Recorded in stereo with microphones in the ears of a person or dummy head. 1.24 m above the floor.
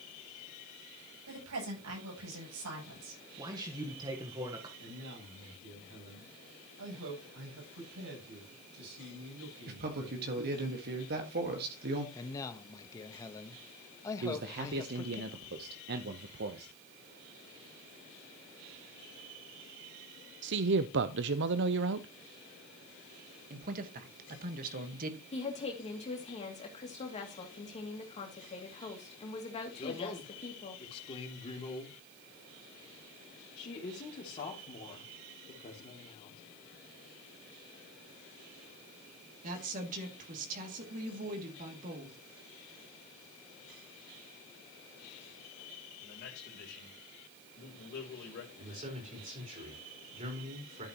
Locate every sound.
1.3 s a woman speaking: 90° right, 9.5 m
3.4 s a man speaking: 20° right (ahead or behind), 1.2 m
4.8 s a man speaking: 85° right, 7.5 m
9.7 s a man speaking: 50° right (ahead or behind), 1.7 m
12.2 s a man speaking: 15° left (ahead or behind), 1.2 m
14.2 s a man speaking: 50° right (ahead or behind), 1.0 m
20.4 s a woman speaking: 55° right (ahead or behind), 0.6 m
23.5 s a man speaking: 45° right (ahead or behind), 1.5 m
25.3 s a woman speaking: 30° left (ahead or behind), 2.5 m
29.8 s a man speaking: 30° left (ahead or behind), 2.5 m
33.6 s a woman speaking: 35° left (ahead or behind), 2.5 m
39.4 s a woman speaking: 45° right (ahead or behind), 2.5 m
46.0 s a man speaking: 55° left (ahead or behind), 3.5 m
48.6 s a man speaking: 35° right (ahead or behind), 4.5 m